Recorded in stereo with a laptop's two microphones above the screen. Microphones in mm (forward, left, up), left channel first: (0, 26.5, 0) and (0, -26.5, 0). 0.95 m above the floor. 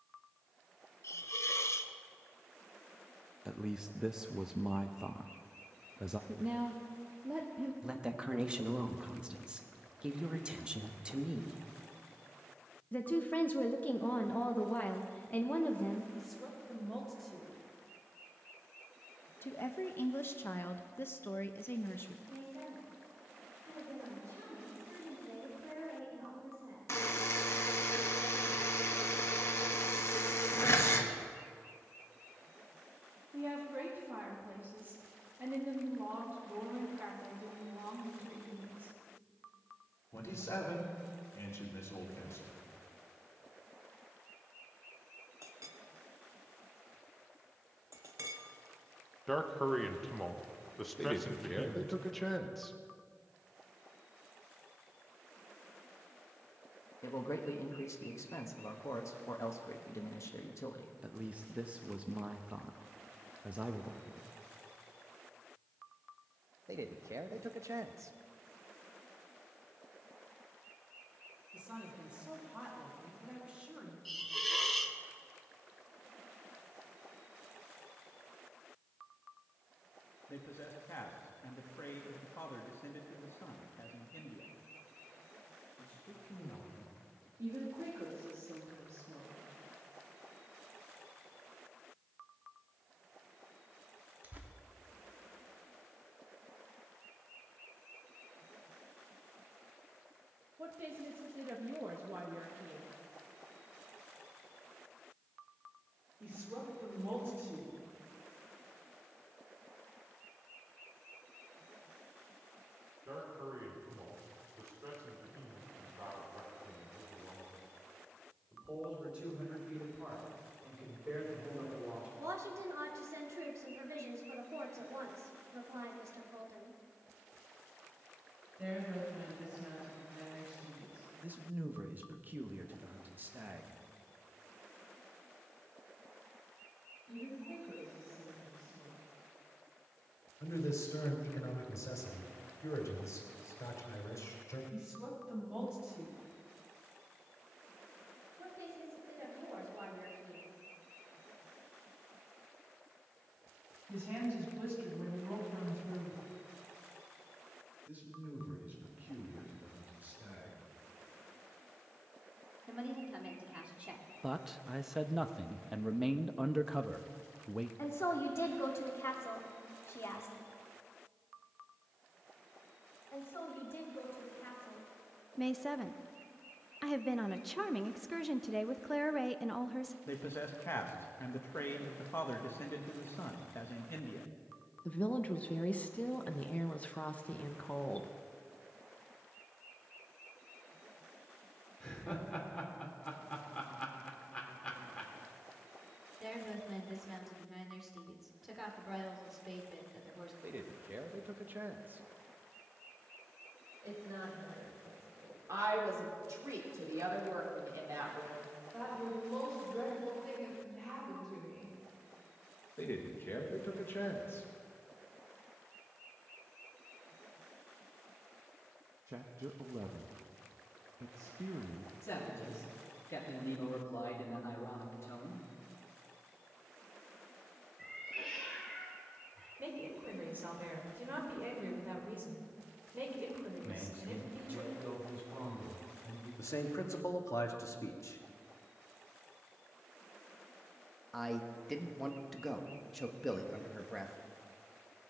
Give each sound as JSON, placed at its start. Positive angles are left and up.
{"t": 1.0, "sound": "a hiss", "side_deg": 60, "distance_m": 0.6}
{"t": 3.5, "sound": "a man speaking", "side_deg": -15, "distance_m": 0.6}
{"t": 6.3, "sound": "a woman speaking", "side_deg": -25, "distance_m": 0.7}
{"t": 7.8, "sound": "a woman speaking", "side_deg": -20, "distance_m": 1.3}
{"t": 12.9, "sound": "a woman speaking", "side_deg": 30, "distance_m": 0.9}
{"t": 16.1, "sound": "a woman speaking", "side_deg": 0, "distance_m": 4.0}
{"t": 19.4, "sound": "a woman speaking", "side_deg": 45, "distance_m": 0.5}
{"t": 22.3, "sound": "a woman speaking", "side_deg": -75, "distance_m": 3.5}
{"t": 26.9, "sound": "a buzzer", "side_deg": 55, "distance_m": 0.9}
{"t": 33.3, "sound": "a woman speaking", "side_deg": -40, "distance_m": 2.0}
{"t": 40.1, "sound": "a man speaking", "side_deg": 60, "distance_m": 3.0}
{"t": 45.4, "sound": "a clink", "side_deg": -70, "distance_m": 0.9}
{"t": 49.3, "sound": "a man speaking", "side_deg": 0, "distance_m": 1.0}
{"t": 51.0, "sound": "a man speaking", "side_deg": 5, "distance_m": 0.7}
{"t": 57.0, "sound": "a man speaking", "side_deg": 70, "distance_m": 1.0}
{"t": 61.0, "sound": "a man speaking", "side_deg": -25, "distance_m": 0.5}
{"t": 66.7, "sound": "a man speaking", "side_deg": -75, "distance_m": 0.7}
{"t": 71.5, "sound": "a woman speaking", "side_deg": -20, "distance_m": 1.8}
{"t": 74.0, "sound": "a hiss", "side_deg": 5, "distance_m": 0.6}
{"t": 80.3, "sound": "a man speaking", "side_deg": 55, "distance_m": 1.3}
{"t": 85.8, "sound": "a man speaking", "side_deg": 25, "distance_m": 1.4}
{"t": 87.4, "sound": "a woman speaking", "side_deg": -65, "distance_m": 2.0}
{"t": 94.2, "sound": "tearing paper", "side_deg": -35, "distance_m": 0.9}
{"t": 100.6, "sound": "a woman speaking", "side_deg": -45, "distance_m": 1.0}
{"t": 106.2, "sound": "a woman speaking", "side_deg": -40, "distance_m": 2.5}
{"t": 113.0, "sound": "a man speaking", "side_deg": -65, "distance_m": 3.5}
{"t": 118.5, "sound": "a man speaking", "side_deg": -25, "distance_m": 3.5}
{"t": 122.2, "sound": "a woman speaking", "side_deg": -75, "distance_m": 2.0}
{"t": 128.6, "sound": "a woman speaking", "side_deg": -20, "distance_m": 4.5}
{"t": 131.2, "sound": "a man speaking", "side_deg": -40, "distance_m": 1.2}
{"t": 137.1, "sound": "a woman speaking", "side_deg": -25, "distance_m": 5.0}
{"t": 140.4, "sound": "a man speaking", "side_deg": 80, "distance_m": 2.5}
{"t": 144.7, "sound": "a woman speaking", "side_deg": -20, "distance_m": 5.5}
{"t": 148.4, "sound": "a woman speaking", "side_deg": -70, "distance_m": 4.0}
{"t": 153.9, "sound": "a woman speaking", "side_deg": -45, "distance_m": 5.5}
{"t": 157.9, "sound": "a man speaking", "side_deg": -35, "distance_m": 4.5}
{"t": 162.7, "sound": "a woman speaking", "side_deg": -25, "distance_m": 2.5}
{"t": 164.2, "sound": "a man speaking", "side_deg": -10, "distance_m": 0.6}
{"t": 167.8, "sound": "a woman speaking", "side_deg": 55, "distance_m": 2.0}
{"t": 173.1, "sound": "a woman speaking", "side_deg": 50, "distance_m": 1.9}
{"t": 175.4, "sound": "a woman speaking", "side_deg": 0, "distance_m": 0.6}
{"t": 180.1, "sound": "a man speaking", "side_deg": 50, "distance_m": 1.3}
{"t": 184.8, "sound": "a woman speaking", "side_deg": 30, "distance_m": 0.5}
{"t": 191.8, "sound": "laughter", "side_deg": 15, "distance_m": 3.0}
{"t": 196.2, "sound": "a woman speaking", "side_deg": -5, "distance_m": 2.5}
{"t": 200.4, "sound": "a man speaking", "side_deg": -35, "distance_m": 0.7}
{"t": 203.8, "sound": "a woman speaking", "side_deg": -80, "distance_m": 4.5}
{"t": 205.5, "sound": "a woman speaking", "side_deg": -70, "distance_m": 2.5}
{"t": 208.7, "sound": "a woman speaking", "side_deg": -5, "distance_m": 4.0}
{"t": 212.8, "sound": "a man speaking", "side_deg": 45, "distance_m": 1.4}
{"t": 219.1, "sound": "a man speaking", "side_deg": -65, "distance_m": 0.7}
{"t": 222.0, "sound": "a man speaking", "side_deg": 55, "distance_m": 2.0}
{"t": 227.8, "sound": "a cat meowing", "side_deg": 0, "distance_m": 2.5}
{"t": 229.6, "sound": "a woman speaking", "side_deg": -40, "distance_m": 3.0}
{"t": 233.6, "sound": "a man speaking", "side_deg": -45, "distance_m": 6.0}
{"t": 236.4, "sound": "a man speaking", "side_deg": 70, "distance_m": 1.3}
{"t": 241.1, "sound": "a man speaking", "side_deg": 0, "distance_m": 1.3}